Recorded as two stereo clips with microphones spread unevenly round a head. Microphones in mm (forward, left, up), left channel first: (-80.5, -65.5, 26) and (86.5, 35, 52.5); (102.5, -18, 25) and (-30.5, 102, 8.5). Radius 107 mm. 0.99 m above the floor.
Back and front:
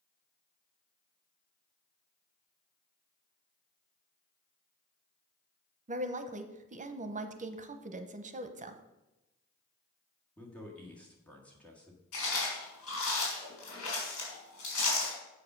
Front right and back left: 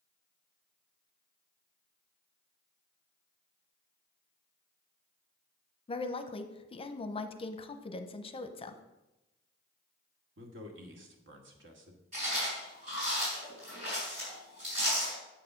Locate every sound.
5.9 s a woman speaking: straight ahead, 0.8 m
10.4 s a man speaking: 130° left, 1.6 m
12.1 s chewing: 165° right, 4 m